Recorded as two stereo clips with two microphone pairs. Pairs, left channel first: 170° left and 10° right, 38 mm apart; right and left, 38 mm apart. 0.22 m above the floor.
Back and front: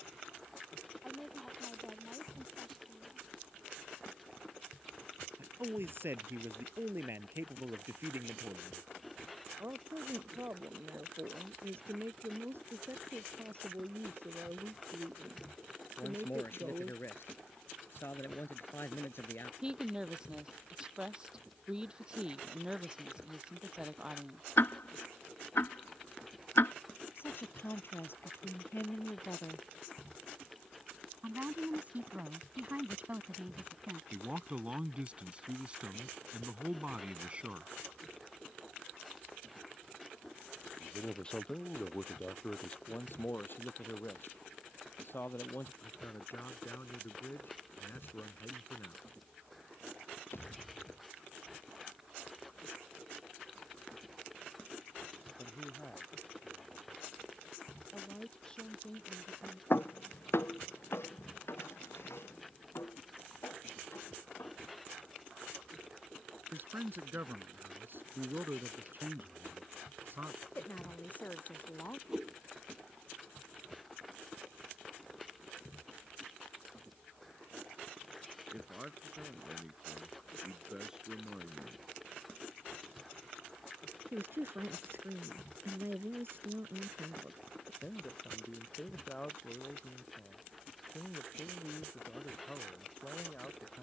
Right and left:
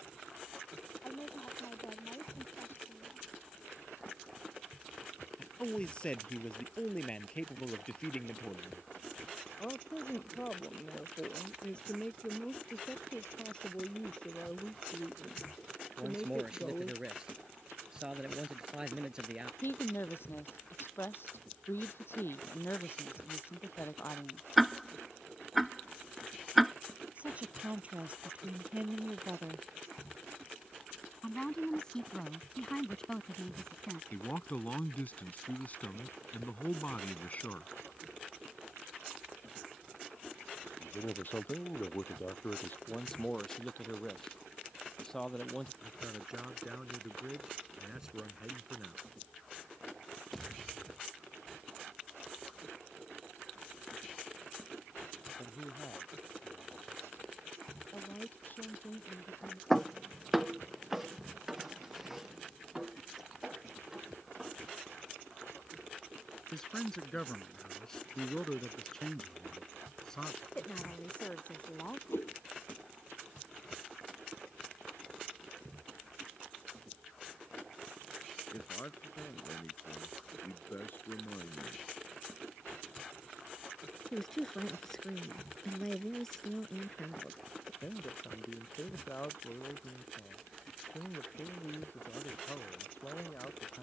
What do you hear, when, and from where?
1.0 s a woman speaking: 105° right
5.4 s a man speaking: 25° right
9.6 s a woman speaking: 25° right
16.0 s a man speaking: 160° left
19.6 s a woman speaking: 80° right
24.6 s ticking: straight behind
27.1 s a woman speaking: 145° left
31.2 s a woman speaking: 30° right
34.1 s a man speaking: 60° right
40.8 s a man speaking: 125° right
42.9 s a man speaking: 165° right
45.8 s a man speaking: 165° left
50.3 s a pop: 175° right
55.4 s a man speaking: 120° right
57.9 s a woman speaking: 125° right
59.7 s footsteps: 170° right; by 64.5 s 170° left
66.5 s a man speaking: 15° right
70.5 s a woman speaking: 145° right
72.1 s a whoosh: 90° right
78.5 s a man speaking: 85° right
84.1 s a woman speaking: 10° right
87.8 s a man speaking: 130° right